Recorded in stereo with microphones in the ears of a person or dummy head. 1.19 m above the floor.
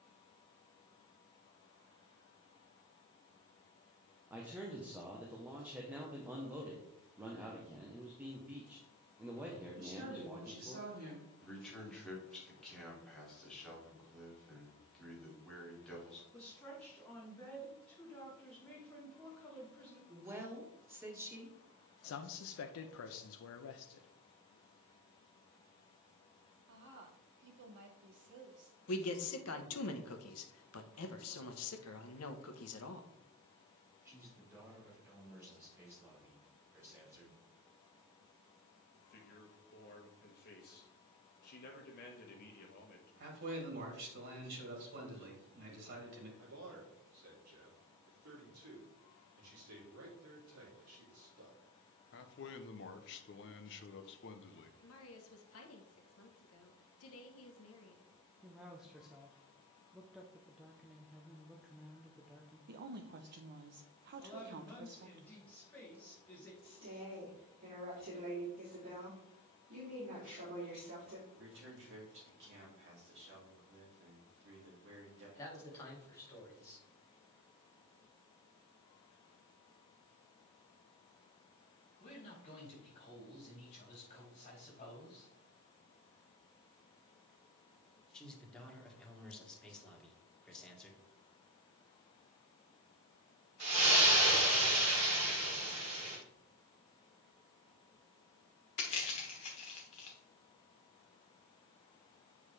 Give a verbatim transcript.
I turned and saw that the launch had now been unloaded, run out again, and was being beached, and the white-haired man was walking toward me. The return trip to the camp past the shelving cliff and through the weary devil's... Was stretched on bed, two doctors made from four-colored prison... Well, said she. Some suspected persons were arrested. Ah, people might be silly. We'd get sick on too many cookies, but ever so much sicker on no cookies at all. She's the daughter of Elmer's the space lobby, Chris answered. Figure, form, and face. She never demanded immediate homage. Halfway in the march, the land showed up splendidly, and I decided to make... My daughter, said Jeff, thirty-two, and she stayed right there tight as she was stuck. Halfway in the march, the land showed up splendidly. Marius was fighting six months ago. Today he is married. She roused herself, looked up at the darkening heaven, looked around at the darkening... The only question was, how to account for this in deep space is it... Stay, interrupted Lady Isabel. You need not trouble yourself to... Return trip to the camp past the shelving cliff and through the weary depth... That was the time for stories. We're not going to pick holes in each other's coats, I suppose. She's the daughter of Elmer's of Space Lobby, Chris answered.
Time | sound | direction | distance
4.3 | a man speaking | 5° right (ahead or behind) | 0.9 m
9.8 | a woman speaking | 80° right | 3 m
11.4 | a man speaking | 10° left (ahead or behind) | 2.5 m
16.3 | a woman speaking | 10° left (ahead or behind) | 3.5 m
20.1 | a woman speaking | 15° right (ahead or behind) | 1.4 m
22.0 | a man speaking | 80° left | 0.5 m
26.7 | a woman speaking | 65° right (ahead or behind) | 1.8 m
28.9 | a man speaking | 80° left | 0.9 m
34.0 | a man speaking | 10° right (ahead or behind) | 3 m
38.9 | a man speaking | 55° left (ahead or behind) | 1.3 m
43.2 | a man speaking | 65° right (ahead or behind) | 2.5 m
46.4 | a man speaking | 80° right | 2.5 m
52.1 | a man speaking | 55° left (ahead or behind) | 0.7 m
54.8 | a woman speaking | 70° left (ahead or behind) | 1.0 m
58.4 | a woman speaking | centre (ahead or behind) | 0.6 m
62.7 | a woman speaking | 50° right (ahead or behind) | 0.8 m
64.2 | a woman speaking | 15° left (ahead or behind) | 2.5 m
66.6 | a woman speaking | 40° right (ahead or behind) | 3 m
71.3 | a man speaking | 60° right (ahead or behind) | 2.5 m
75.4 | a man speaking | 20° left (ahead or behind) | 2 m
82.0 | a man speaking | 40° left (ahead or behind) | 3 m
88.1 | a man speaking | 5° left (ahead or behind) | 1.5 m
93.6 | a splash | 75° right (ahead or behind) | 1.9 m
98.8 | crushing | 40° left (ahead or behind) | 1.3 m